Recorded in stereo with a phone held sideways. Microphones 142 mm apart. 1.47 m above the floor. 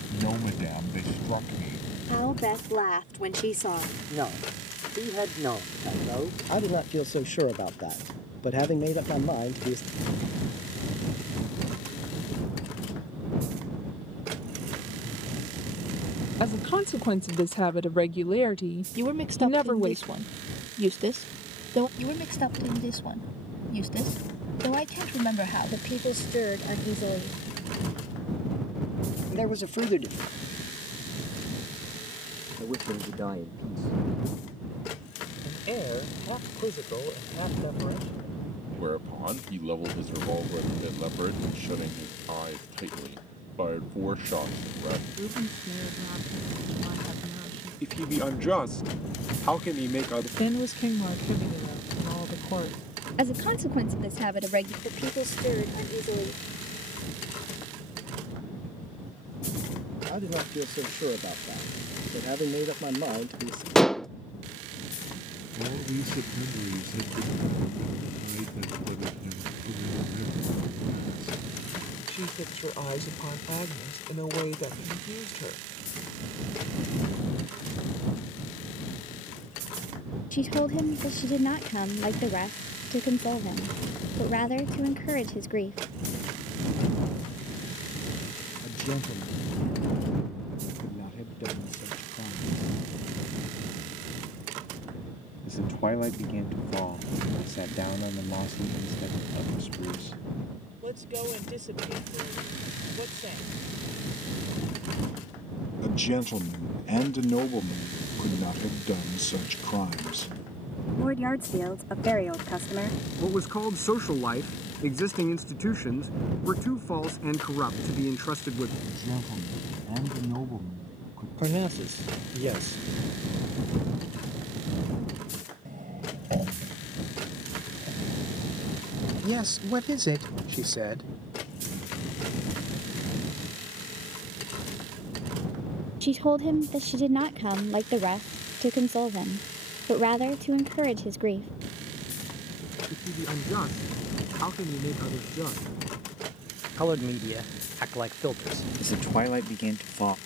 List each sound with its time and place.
0.1 s a man speaking: 75° left (ahead or behind); by 1.8 s 65° left (ahead or behind)
2.1 s a woman speaking: 75° left (ahead or behind)
4.1 s a man speaking: 30° right (ahead or behind)
6.5 s a man speaking: 60° left (ahead or behind)
16.4 s a woman speaking: 40° left (ahead or behind)
19.0 s a woman speaking: 50° right (ahead or behind)
22.0 s a woman speaking: 85° left
25.7 s a woman speaking: 90° left
29.3 s a man speaking: 60° left (ahead or behind)
32.6 s a man speaking: 30° right (ahead or behind)
35.4 s a man speaking: 45° left (ahead or behind)
38.8 s a man speaking: 60° right (ahead or behind)
45.2 s a woman speaking: 40° right (ahead or behind)
47.8 s a man speaking: 5° left (ahead or behind)
50.4 s a woman speaking: 50° left (ahead or behind)
53.2 s a woman speaking: 75° right (ahead or behind)
54.8 s a woman speaking: 75° left (ahead or behind)
60.1 s a man speaking: 80° right
63.8 s dishes clattering: 5° left (ahead or behind)
65.5 s a man speaking: 85° right
72.1 s a woman speaking: 45° left (ahead or behind)
80.3 s a woman speaking: 70° left (ahead or behind)
88.6 s a man speaking: 65° left (ahead or behind)
95.5 s a man speaking: 85° left
100.8 s a woman speaking: 65° right (ahead or behind)
105.8 s a man speaking: 55° left (ahead or behind)
111.0 s a woman speaking: 15° left (ahead or behind)
113.2 s a man speaking: 20° left (ahead or behind)
118.8 s a man speaking: 30° right (ahead or behind)
121.4 s a man speaking: 50° right (ahead or behind)
125.7 s a sliding door: 80° right
129.2 s a man speaking: 30° right (ahead or behind)
136.0 s a woman speaking: 50° right (ahead or behind)
142.9 s a man speaking: 25° left (ahead or behind)
146.8 s a man speaking: 20° right (ahead or behind)
148.8 s a man speaking: 80° left